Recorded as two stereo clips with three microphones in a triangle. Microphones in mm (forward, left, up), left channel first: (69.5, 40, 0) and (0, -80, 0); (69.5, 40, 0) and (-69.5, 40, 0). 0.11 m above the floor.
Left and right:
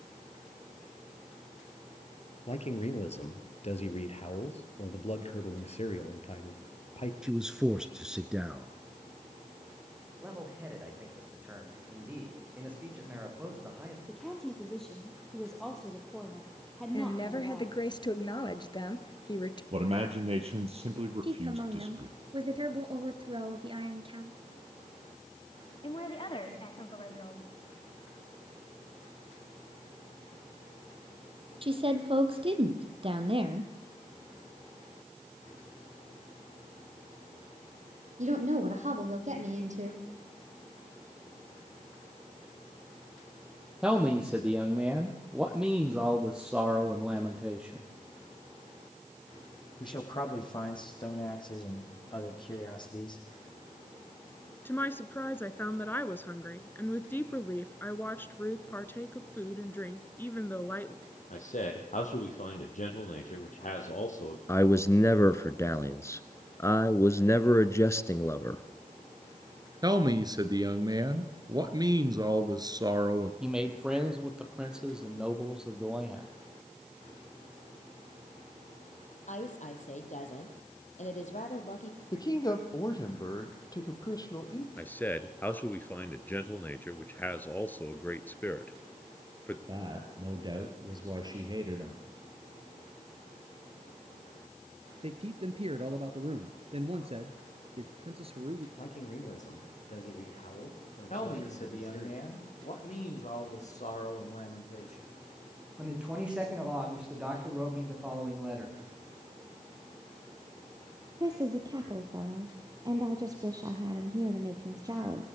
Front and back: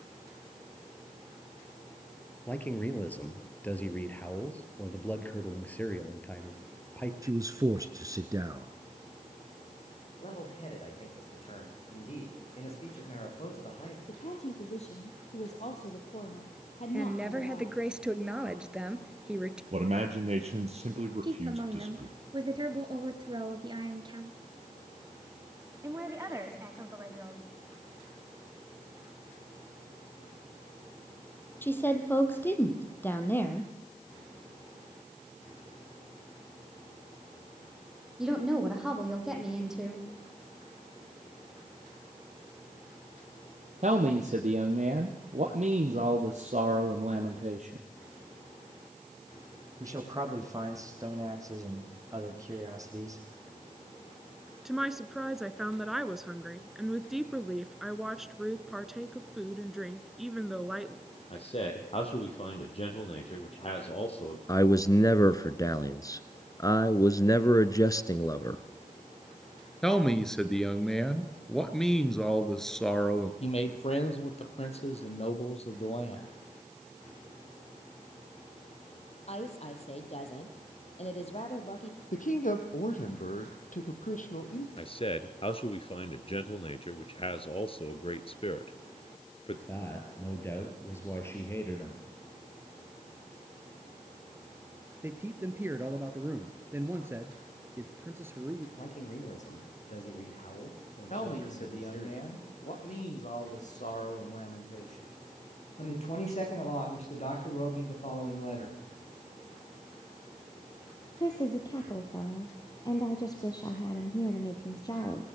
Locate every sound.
2.5 s a man speaking: 75° left, 2.5 m
7.2 s a man speaking: 160° left, 1.1 m
10.2 s a man speaking: 45° right, 7.5 m
14.1 s a woman speaking: 25° right, 2.5 m
16.9 s a woman speaking: 100° left, 1.7 m
19.7 s a man speaking: 150° right, 2 m
21.2 s a woman speaking: 145° right, 1.9 m
25.8 s a woman speaking: 105° left, 8 m
31.6 s a woman speaking: 75° right, 3 m
38.2 s a woman speaking: 95° right, 5 m
43.8 s a man speaking: 155° left, 2.5 m
49.8 s a man speaking: 115° left, 3.5 m
54.6 s a woman speaking: 95° left, 1.2 m
61.3 s a man speaking: 40° left, 3.5 m
64.5 s a man speaking: 20° left, 1.1 m
69.8 s a man speaking: 85° right, 1.7 m
73.4 s a man speaking: 35° right, 3 m
79.3 s a woman speaking: 35° left, 3.5 m
82.1 s a man speaking: straight ahead, 3 m
84.8 s a man speaking: 10° right, 1.5 m
89.7 s a man speaking: 70° right, 3 m
95.0 s a man speaking: 115° right, 1.5 m
98.8 s a man speaking: 30° left, 5.5 m
101.1 s a man speaking: 30° left, 6 m
105.8 s a man speaking: 40° right, 9 m
111.2 s a woman speaking: 60° right, 2.5 m